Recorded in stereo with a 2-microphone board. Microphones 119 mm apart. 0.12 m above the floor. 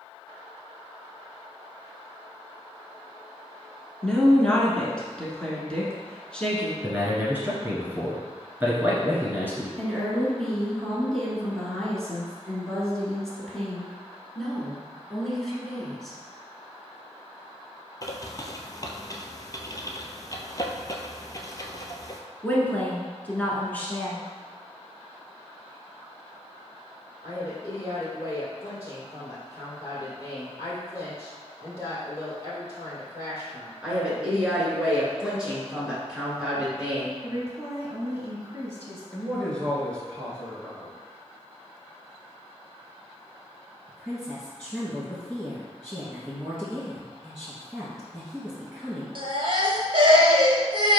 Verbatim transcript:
No, not a bit, declared Dick, shaking. The matter never struck me before, but I quite recognize it. An early bee homed in from the hyacinth and buzzed against the pane. No, only a few days. Gwynplaine did not understand. I have an idiotic way of flinching from a compounded name. I flinch and die a little every time the crash comes. I have an idiotic way of flinching from the compounded name. The reply only increased his... And what is all this pother about? The princess trembled with fear. She had nothing more to give him, and she felt that he was becoming...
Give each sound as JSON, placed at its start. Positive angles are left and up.
{"t": 4.0, "sound": "a woman speaking", "side_deg": 10, "distance_m": 1.1}
{"t": 6.8, "sound": "a man speaking", "side_deg": -15, "distance_m": 1.2}
{"t": 9.8, "sound": "a woman speaking", "side_deg": 0, "distance_m": 1.3}
{"t": 14.3, "sound": "a woman speaking", "side_deg": 5, "distance_m": 1.1}
{"t": 18.0, "sound": "a bird", "side_deg": 35, "distance_m": 0.5}
{"t": 22.4, "sound": "a woman speaking", "side_deg": 15, "distance_m": 1.0}
{"t": 27.2, "sound": "a woman speaking", "side_deg": 35, "distance_m": 2.0}
{"t": 33.8, "sound": "a woman speaking", "side_deg": -5, "distance_m": 1.8}
{"t": 37.2, "sound": "a woman speaking", "side_deg": -25, "distance_m": 1.2}
{"t": 39.1, "sound": "a man speaking", "side_deg": 10, "distance_m": 1.5}
{"t": 43.9, "sound": "a woman speaking", "side_deg": 0, "distance_m": 1.8}
{"t": 49.1, "sound": "a baby crying", "side_deg": -50, "distance_m": 0.7}